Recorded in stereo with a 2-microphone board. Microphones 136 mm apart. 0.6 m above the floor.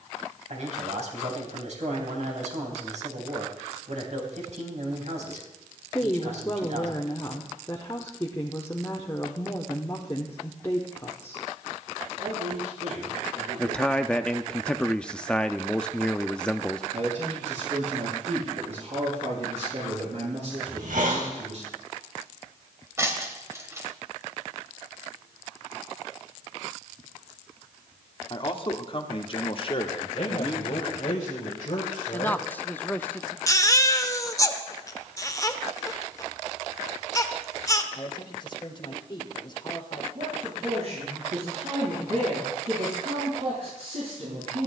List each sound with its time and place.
0.5 s a man speaking: 60° right (ahead or behind), 3.5 m
5.9 s a woman speaking: 20° left (ahead or behind), 1.4 m
12.2 s a man speaking: 65° right (ahead or behind), 7.5 m
13.6 s a man speaking: 10° left (ahead or behind), 0.6 m
16.9 s a man speaking: 55° right (ahead or behind), 8.5 m
20.6 s a hiss: 75° right (ahead or behind), 3 m
23.0 s breaking glass: 20° right (ahead or behind), 2.0 m
28.3 s a man speaking: 40° left (ahead or behind), 1.5 m
30.1 s a man speaking: 45° left (ahead or behind), 2.5 m
32.1 s a man speaking: 15° left (ahead or behind), 0.7 m
33.5 s a baby crying: 25° left (ahead or behind), 1.0 m
38.0 s a man speaking: 35° left (ahead or behind), 2.5 m
40.1 s a man speaking: 60° right (ahead or behind), 8 m